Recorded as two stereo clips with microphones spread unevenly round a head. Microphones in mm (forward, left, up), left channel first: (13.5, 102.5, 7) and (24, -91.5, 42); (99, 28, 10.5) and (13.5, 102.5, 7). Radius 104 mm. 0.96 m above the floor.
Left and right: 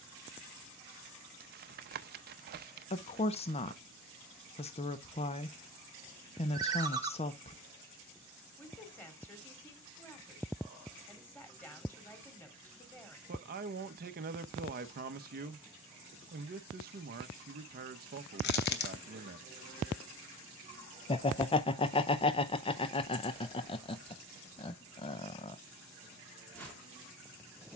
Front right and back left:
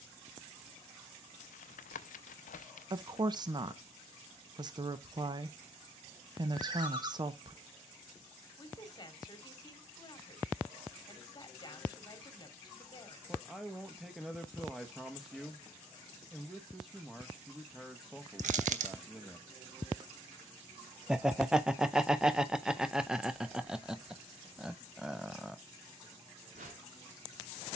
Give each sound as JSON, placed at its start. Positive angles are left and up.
{"t": 1.4, "sound": "tapping", "azimuth_deg": -40, "distance_m": 0.5}
{"t": 2.9, "sound": "a woman speaking", "azimuth_deg": 115, "distance_m": 0.7}
{"t": 6.5, "sound": "a ringtone", "azimuth_deg": -150, "distance_m": 0.8}
{"t": 8.6, "sound": "a woman speaking", "azimuth_deg": 15, "distance_m": 2.5}
{"t": 13.3, "sound": "a man speaking", "azimuth_deg": -135, "distance_m": 0.8}
{"t": 18.4, "sound": "crushing", "azimuth_deg": 140, "distance_m": 1.0}
{"t": 21.1, "sound": "laughter", "azimuth_deg": 60, "distance_m": 0.5}
{"t": 26.5, "sound": "a whoosh", "azimuth_deg": 175, "distance_m": 2.0}